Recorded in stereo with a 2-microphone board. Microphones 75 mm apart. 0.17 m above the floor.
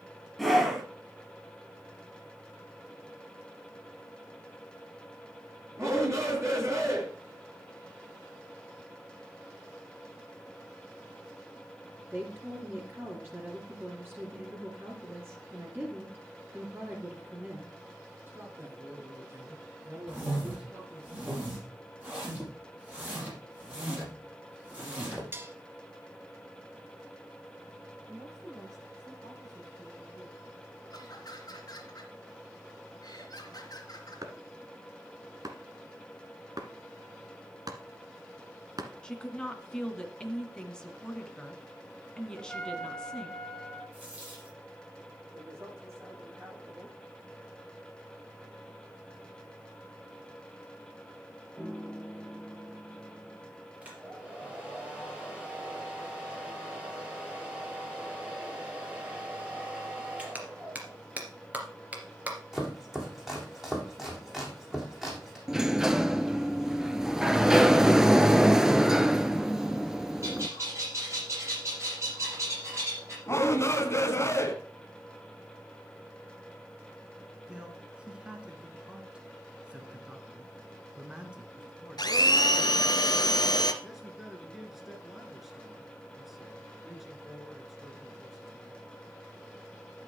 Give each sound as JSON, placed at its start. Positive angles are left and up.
{"t": 0.4, "sound": "a scream", "side_deg": 0, "distance_m": 4.0}
{"t": 5.8, "sound": "a shout", "side_deg": -40, "distance_m": 3.0}
{"t": 12.1, "sound": "a woman speaking", "side_deg": -30, "distance_m": 3.0}
{"t": 18.3, "sound": "a man speaking", "side_deg": -30, "distance_m": 2.5}
{"t": 20.1, "sound": "a whoosh", "side_deg": -20, "distance_m": 4.5}
{"t": 25.3, "sound": "dishes clattering", "side_deg": -30, "distance_m": 1.1}
{"t": 28.1, "sound": "a woman speaking", "side_deg": -40, "distance_m": 7.5}
{"t": 30.9, "sound": "laughter", "side_deg": 50, "distance_m": 2.5}
{"t": 34.2, "sound": "chopping", "side_deg": -55, "distance_m": 1.6}
{"t": 39.0, "sound": "a woman speaking", "side_deg": 10, "distance_m": 1.6}
{"t": 42.4, "sound": "a trumpet", "side_deg": 5, "distance_m": 3.5}
{"t": 43.9, "sound": "a dropped coin", "side_deg": -25, "distance_m": 8.0}
{"t": 45.3, "sound": "a woman speaking", "side_deg": -30, "distance_m": 6.5}
{"t": 51.6, "sound": "a piano", "side_deg": -10, "distance_m": 3.0}
{"t": 53.8, "sound": "a hair dryer", "side_deg": -15, "distance_m": 3.5}
{"t": 60.4, "sound": "a clap", "side_deg": -20, "distance_m": 2.5}
{"t": 62.5, "sound": "chopping", "side_deg": -5, "distance_m": 3.5}
{"t": 65.5, "sound": "a sliding door", "side_deg": -10, "distance_m": 0.6}
{"t": 70.2, "sound": "a bird", "side_deg": -35, "distance_m": 6.0}
{"t": 73.3, "sound": "a shout", "side_deg": 35, "distance_m": 1.8}
{"t": 77.5, "sound": "a man speaking", "side_deg": -15, "distance_m": 1.8}
{"t": 82.0, "sound": "a blender", "side_deg": 65, "distance_m": 1.1}
{"t": 83.8, "sound": "a man speaking", "side_deg": 0, "distance_m": 2.5}